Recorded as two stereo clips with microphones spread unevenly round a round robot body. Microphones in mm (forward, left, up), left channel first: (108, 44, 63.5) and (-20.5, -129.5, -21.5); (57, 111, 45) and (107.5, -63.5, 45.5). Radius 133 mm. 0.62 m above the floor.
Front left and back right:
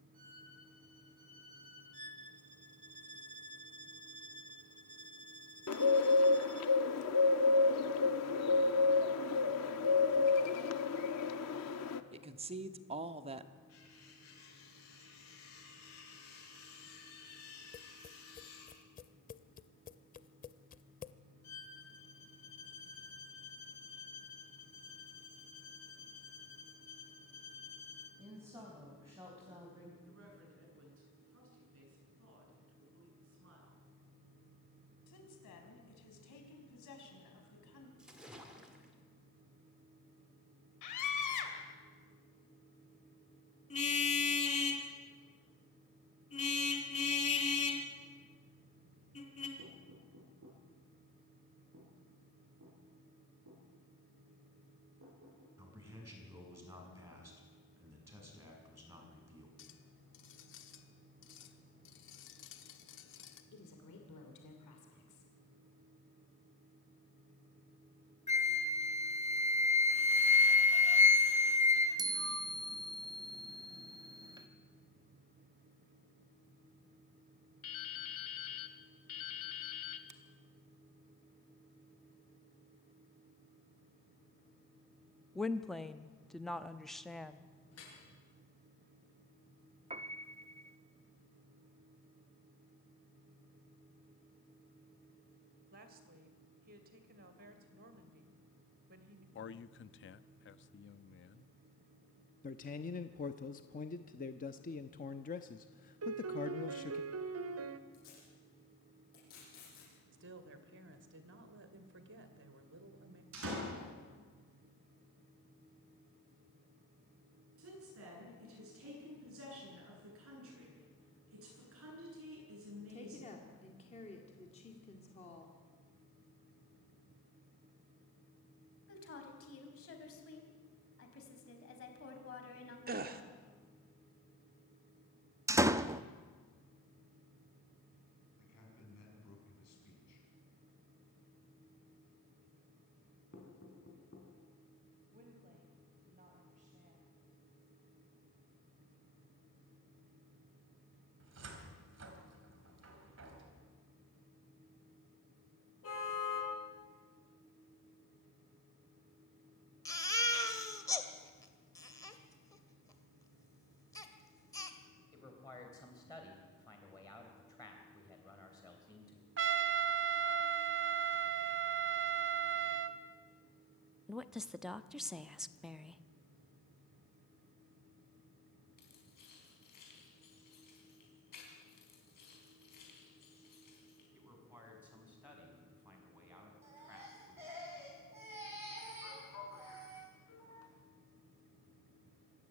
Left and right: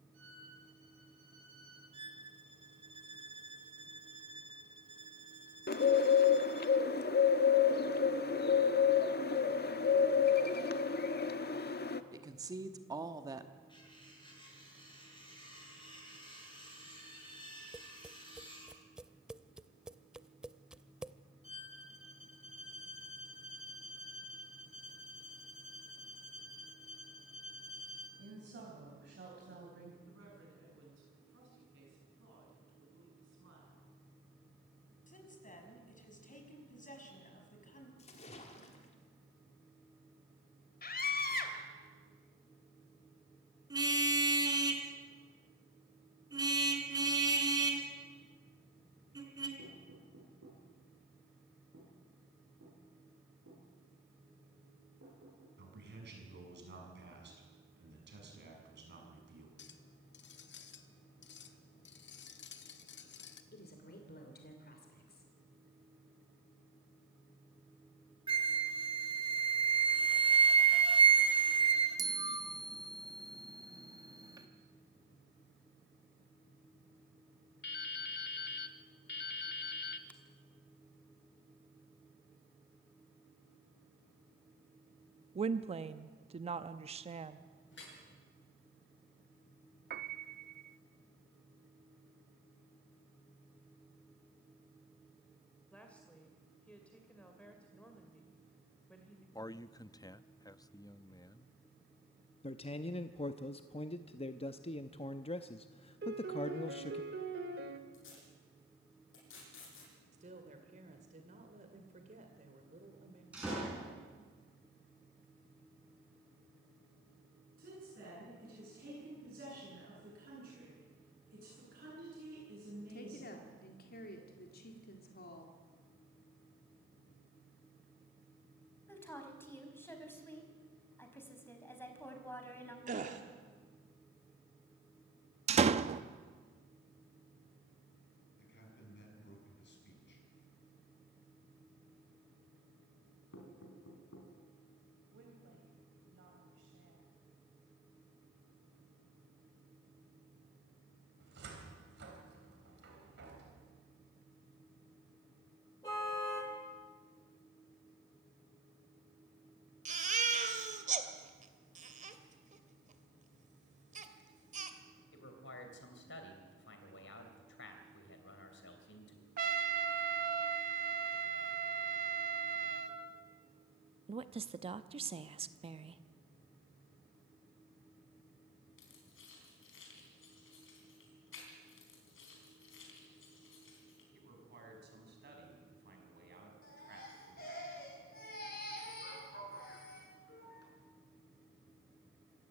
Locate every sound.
0.1 s a violin: 75° right, 8.5 m
1.9 s a violin: 10° right, 1.7 m
5.7 s a bird: 85° left, 1.0 m
12.1 s a woman speaking: 140° right, 1.0 m
13.7 s cutlery clinking: 40° left, 6.5 m
17.7 s tapping: 10° left, 0.7 m
21.4 s a violin: 50° left, 3 m
28.2 s a woman speaking: 55° right, 4 m
30.1 s a woman speaking: 110° right, 7.5 m
35.1 s a woman speaking: 60° left, 5 m
38.0 s a splash: 160° left, 1.6 m
40.8 s a scream: 75° left, 3 m
43.7 s a car horn: 5° right, 3.5 m
49.6 s knocking: 110° right, 9.5 m
55.6 s a man speaking: 50° right, 6.5 m
59.6 s a clink: 105° left, 1.3 m
63.5 s a woman speaking: 80° left, 2.5 m
68.3 s a flute: 15° right, 1.6 m
72.0 s a chime: 130° right, 1.5 m
77.6 s dripping: 80° left, 1.2 m
80.1 s a finger snap: 170° right, 0.9 m
85.3 s a woman speaking: 75° right, 0.7 m
87.7 s dripping: 90° left, 9 m
89.9 s a piano: 85° right, 0.7 m
95.7 s a woman speaking: 170° right, 2.5 m
99.3 s a man speaking: 60° left, 0.6 m
102.4 s a man speaking: 115° left, 0.7 m
106.0 s a piano: 125° right, 1.0 m
107.9 s tape being pulled: 110° left, 7.5 m
110.1 s a woman speaking: 130° right, 2.5 m
113.3 s a door slam: 160° right, 5.5 m
117.6 s a woman speaking: 130° right, 9.5 m
122.9 s a woman speaking: 130° left, 1.9 m
128.9 s a woman speaking: 30° left, 4 m
132.9 s a gasp: 120° right, 1.4 m
135.5 s a door slam: 100° right, 0.7 m
138.4 s a man speaking: 90° left, 6.5 m
143.3 s knocking: 105° left, 4 m
145.1 s a woman speaking: 75° right, 3 m
151.2 s a cupboard door: 110° right, 3 m
155.8 s a car horn: 35° left, 10 m
159.8 s a baby crying: 25° right, 2 m
165.1 s a man speaking: 135° left, 3 m
169.4 s a trumpet: 125° right, 1.1 m
174.1 s a woman speaking: 85° right, 0.8 m
178.8 s keys jangling: 110° left, 4.5 m
184.2 s a man speaking: 50° right, 6 m
186.6 s a baby crying: 155° left, 4 m
189.0 s a man speaking: 85° left, 7.5 m